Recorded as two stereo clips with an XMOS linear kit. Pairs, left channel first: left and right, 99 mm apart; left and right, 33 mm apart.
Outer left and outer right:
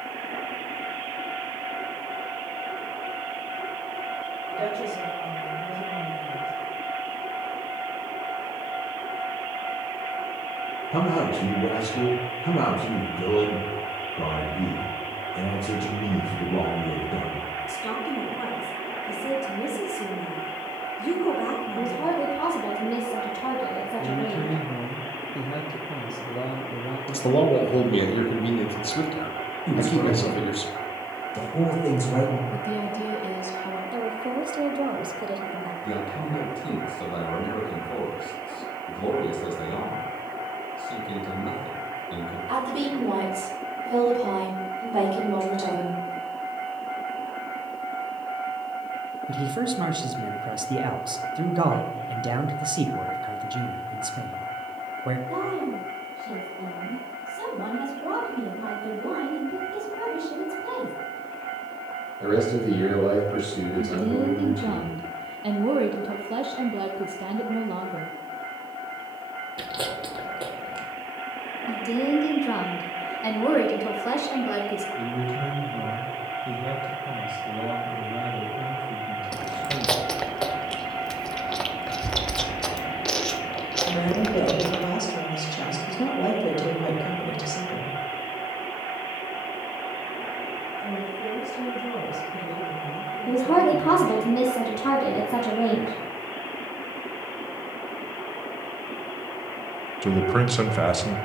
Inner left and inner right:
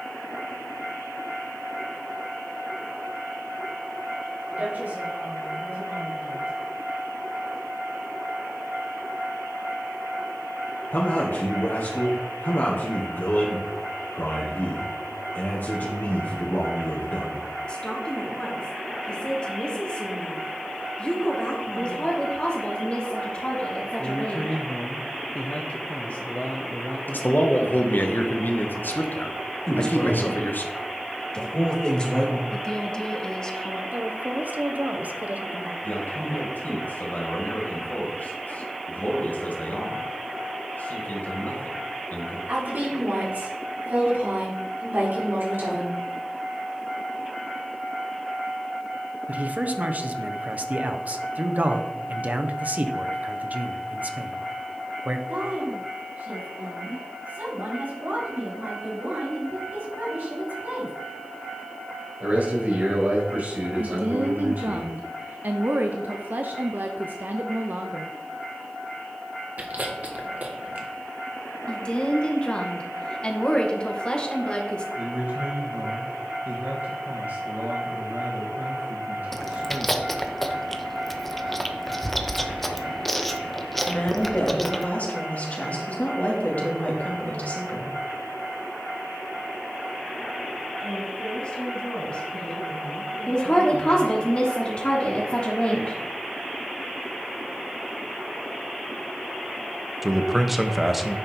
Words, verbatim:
"Come out, you rascal! Come out, you villain!" cried he, in answer to me for the wrong he had done. Stop him at once, he said to Missus Suman. "You go back." It was hardly possible to miss such a target at such a range. Returning home, he had to pass the law. The law won't hold me at your convenience in Swifttown. I keep myself at your side. The whole thing's right. But the idea is how there were four steel drums fitted in the back. The autumnal tints of our American forests, glorious as they are, sink into nothing. Add the beaten whites, fill the pie, and bake in moderate oven. But he first marched his men across the Alps, through Gaul, and down to the seaport of Carthagena in Spain, where... "Wine!" she exclaimed. "Someone has brought me my good wine and put this rubbish in its place." The rest of the year life pursued its unholy routine, and worried until flesh and blood could stand it no longer. He dinned and drummed, and worried until flesh and blood could stand it. Returning home, he had to pass the law of the rather infrequent. Around the day, the last from his chest was not likely to invite company to supper. It was hardly possible to miss such a target at such a range. So the prince unfastened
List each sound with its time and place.
4.5 s a woman speaking: 75° right (ahead or behind), 4.5 m; by 6.5 s 65° right (ahead or behind), 3.5 m
10.9 s a man speaking: 70° left (ahead or behind), 1.4 m
17.7 s a woman speaking: 30° left (ahead or behind), 3 m
21.8 s a woman speaking: 25° left (ahead or behind), 3.5 m
24.0 s a man speaking: 45° left (ahead or behind), 0.8 m
27.1 s a man speaking: 75° left (ahead or behind), 1.1 m
29.7 s a man speaking: 25° left (ahead or behind), 2.5 m
32.5 s a woman speaking: 20° left (ahead or behind), 1.3 m
33.9 s a woman speaking: 55° right (ahead or behind), 0.9 m
35.8 s a man speaking: 60° left (ahead or behind), 2 m
42.5 s a woman speaking: 85° right, 4 m
49.3 s a man speaking: 50° right (ahead or behind), 0.8 m
55.3 s a woman speaking: 70° right (ahead or behind), 4 m
62.2 s a man speaking: 60° right (ahead or behind), 4 m
63.8 s a woman speaking: 70° right (ahead or behind), 0.6 m
69.6 s chewing: 50° right (ahead or behind), 1.2 m
71.7 s a woman speaking: 30° left (ahead or behind), 1.6 m
75.0 s a man speaking: 55° right (ahead or behind), 1.6 m
79.3 s chewing: 5° left (ahead or behind), 0.8 m
83.9 s a woman speaking: 45° left (ahead or behind), 2.5 m
90.8 s a woman speaking: 30° left (ahead or behind), 4.5 m
93.3 s a woman speaking: 40° left (ahead or behind), 1.3 m
100.0 s a man speaking: centre (ahead or behind), 0.9 m